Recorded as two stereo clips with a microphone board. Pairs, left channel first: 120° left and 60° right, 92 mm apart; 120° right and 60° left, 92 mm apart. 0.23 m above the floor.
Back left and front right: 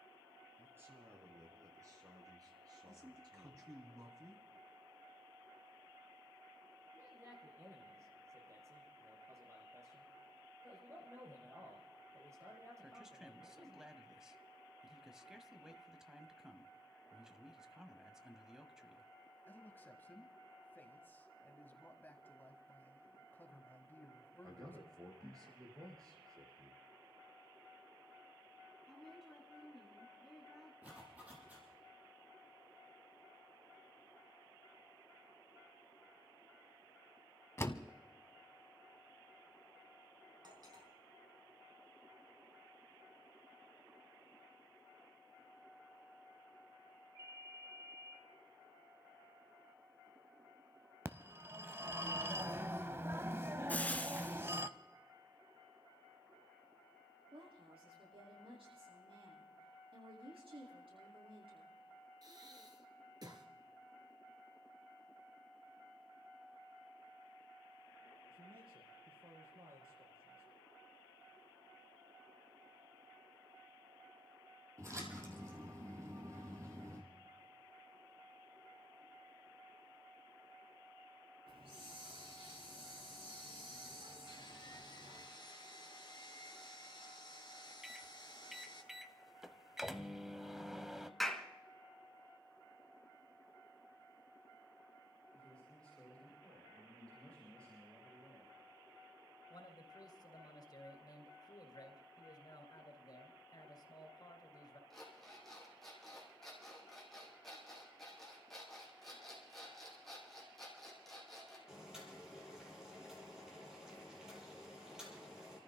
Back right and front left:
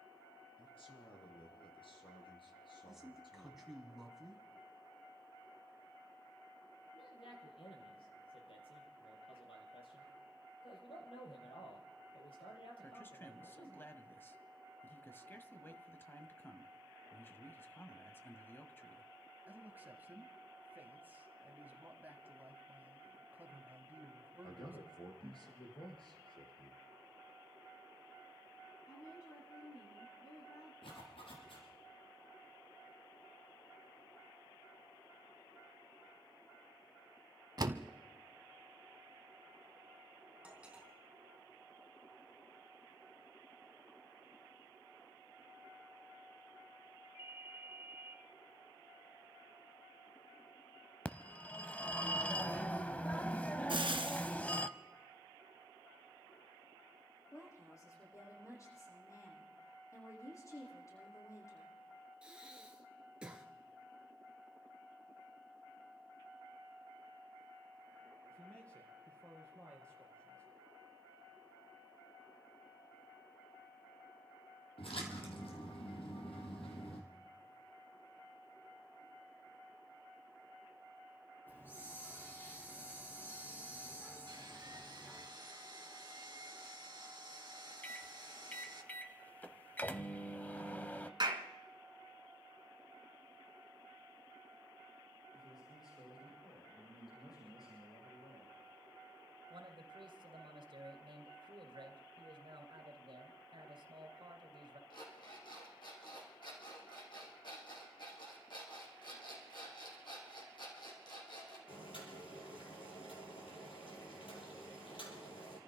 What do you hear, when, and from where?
0.6 s a man speaking: 125° right, 3 m; by 3.8 s 95° right, 4 m
2.9 s a man speaking: 25° right, 2 m
6.9 s a man speaking: 115° right, 5 m
12.8 s a man speaking: 135° right, 1.0 m
19.5 s a man speaking: 90° left, 1.3 m
24.4 s a man speaking: 105° right, 4.5 m
28.9 s a woman speaking: 150° right, 2.5 m
30.8 s a zipper: 135° right, 7.5 m
37.6 s a door slam: 75° left, 1.0 m
40.4 s cutlery clinking: 20° right, 4.5 m
47.1 s a ringtone: 110° right, 1.1 m
51.0 s a phone ringing: 65° right, 0.6 m
53.7 s frying: 50° left, 1.5 m
57.3 s a woman speaking: 65° right, 10 m
62.2 s breathing: 20° right, 1.8 m
68.3 s a man speaking: 45° right, 4 m
74.8 s a splash: 115° right, 3.5 m
81.5 s a hiss: 55° right, 8 m
84.3 s sawing: 90° left, 3.5 m
87.8 s a microwave: 135° right, 0.7 m
91.2 s a clap: 30° left, 1.6 m
95.3 s a man speaking: 160° right, 9 m
99.5 s a man speaking: 85° left, 3 m
104.9 s an alarm clock: 155° right, 6 m
111.7 s boiling: 145° right, 6.5 m